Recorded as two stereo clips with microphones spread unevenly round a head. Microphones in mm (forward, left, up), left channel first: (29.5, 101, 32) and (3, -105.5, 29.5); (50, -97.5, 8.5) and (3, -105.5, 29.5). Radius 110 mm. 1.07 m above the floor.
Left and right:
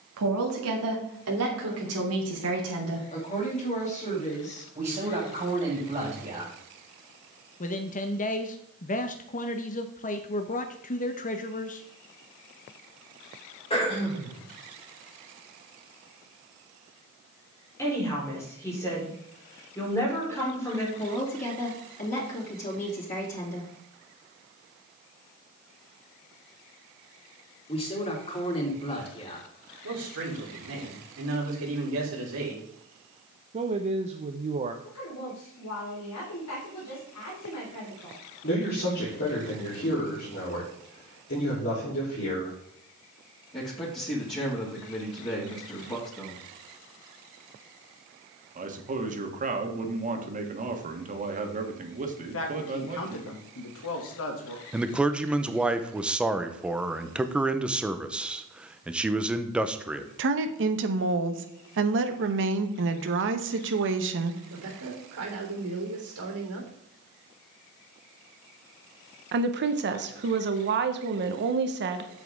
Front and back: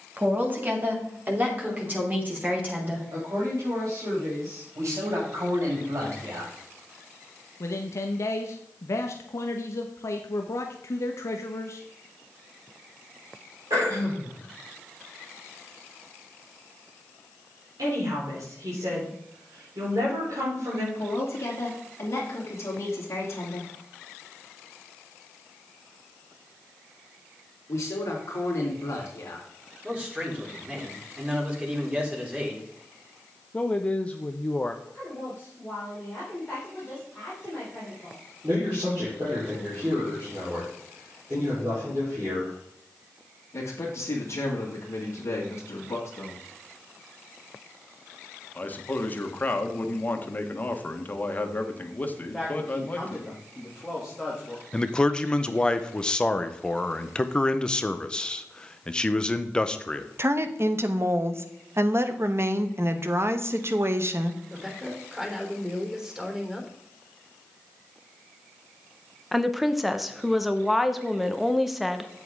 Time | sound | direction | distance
0.2 | a woman speaking | 115° right | 2 m
3.1 | a woman speaking | 140° left | 3 m
4.8 | a man speaking | 160° right | 5.5 m
7.6 | a man speaking | 30° left | 0.8 m
13.7 | throat clearing | 150° left | 4 m
17.8 | a woman speaking | 160° left | 4 m
20.9 | a woman speaking | 30° left | 3 m
27.7 | a man speaking | 20° left | 3.5 m
29.8 | a man speaking | 105° right | 3.5 m
33.5 | a man speaking | 40° right | 0.7 m
34.8 | a woman speaking | 95° left | 3 m
38.4 | a man speaking | 125° left | 3.5 m
43.5 | a man speaking | 15° left | 2 m
48.5 | a man speaking | 45° right | 1.5 m
52.2 | a man speaking | 90° left | 2 m
54.7 | a man speaking | 15° right | 0.8 m
60.2 | a woman speaking | 130° right | 1.1 m
64.5 | a woman speaking | 90° right | 3.5 m
69.3 | a woman speaking | 70° right | 0.9 m